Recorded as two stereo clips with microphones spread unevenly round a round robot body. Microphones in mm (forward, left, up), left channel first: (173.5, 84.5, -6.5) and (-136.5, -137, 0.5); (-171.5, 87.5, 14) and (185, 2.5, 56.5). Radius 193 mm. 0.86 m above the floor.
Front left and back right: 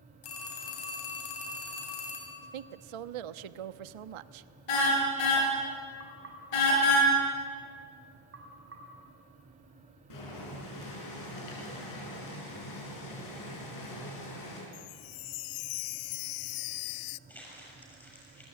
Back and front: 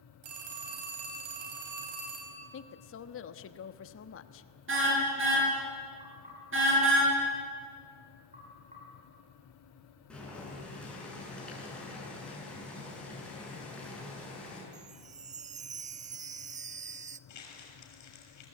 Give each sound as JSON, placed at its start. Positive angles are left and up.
{"t": 0.2, "sound": "a phone ringing", "azimuth_deg": 5, "distance_m": 4.5}
{"t": 2.4, "sound": "a woman speaking", "azimuth_deg": -140, "distance_m": 1.0}
{"t": 4.7, "sound": "a car horn", "azimuth_deg": 45, "distance_m": 7.5}
{"t": 6.0, "sound": "knocking", "azimuth_deg": -85, "distance_m": 5.5}
{"t": 10.1, "sound": "boiling", "azimuth_deg": 80, "distance_m": 6.5}
{"t": 14.7, "sound": "a chime", "azimuth_deg": 60, "distance_m": 0.5}
{"t": 17.3, "sound": "crumpling", "azimuth_deg": 120, "distance_m": 6.5}